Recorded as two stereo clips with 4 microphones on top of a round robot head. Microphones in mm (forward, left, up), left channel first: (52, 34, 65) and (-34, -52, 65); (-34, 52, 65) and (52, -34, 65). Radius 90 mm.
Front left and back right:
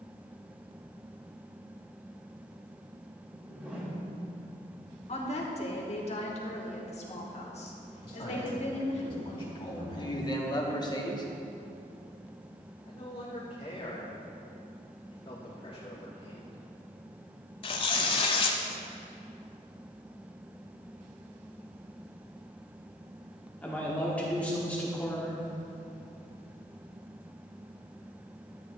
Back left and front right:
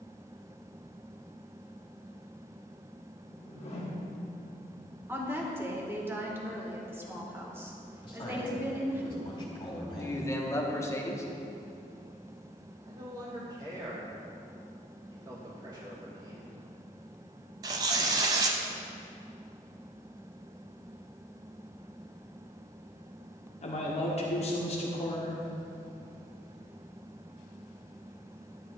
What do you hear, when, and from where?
3.3 s a whoosh: 150° left, 2 m
5.1 s a woman speaking: 25° left, 2 m
8.0 s a man speaking: 90° left, 2.5 m
10.0 s a man speaking: 80° left, 1.5 m
12.8 s a man speaking: 5° left, 2.5 m
17.6 s tearing paper: 10° left, 0.5 m
23.6 s a man speaking: 125° left, 1.3 m